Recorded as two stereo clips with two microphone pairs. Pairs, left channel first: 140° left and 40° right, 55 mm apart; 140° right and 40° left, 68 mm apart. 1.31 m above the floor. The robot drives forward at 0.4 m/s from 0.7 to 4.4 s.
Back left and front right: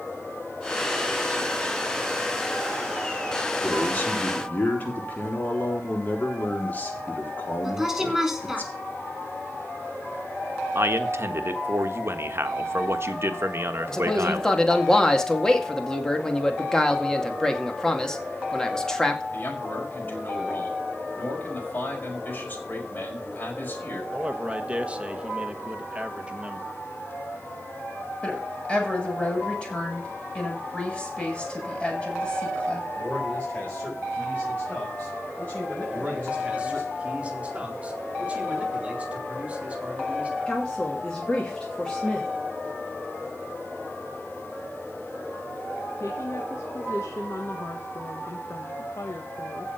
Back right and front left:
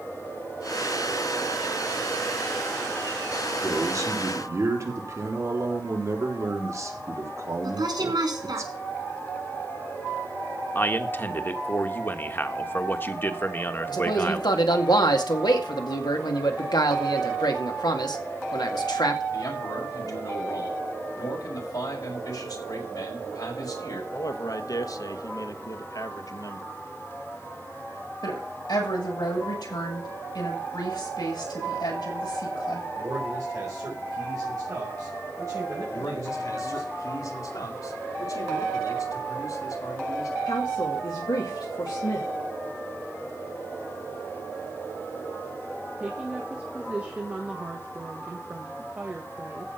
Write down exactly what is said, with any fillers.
I intended it for you anyhow, for what you did for me on Earthquake Island. I suppose you thought it unwise to wait for the Bluebird when you had beguiled me into breaking a promise, when I was trapped. The Emperor can do no wrong, nor can the five ambitious great men who have his ear. However, I dare say he made a good average member. But ever the road returned in a brief space to the edge of the sea cleft. Organist has certain keys and stops, which he manipulates has certain keys and stops, which he manipulates to produce his harmonies. Counsel is briefed for Smith. Taking up his position on the hearthrug in front of the fireplace,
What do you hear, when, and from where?
3.6 s a man speaking: 80° left, 4 m; by 8.6 s 85° left, 4 m
7.6 s a woman speaking: 45° left, 4.5 m
10.8 s a man speaking: 80° right, 1.3 m
13.9 s a man speaking: 140° right, 2 m
19.3 s a man speaking: 160° right, 5 m
24.1 s a man speaking: 110° right, 1.3 m
28.2 s a woman speaking: 145° right, 8 m
33.0 s a man speaking: 75° left, 4.5 m
35.9 s a man speaking: 105° right, 4 m
40.5 s a woman speaking: 145° right, 3 m
46.0 s a woman speaking: 110° left, 1.4 m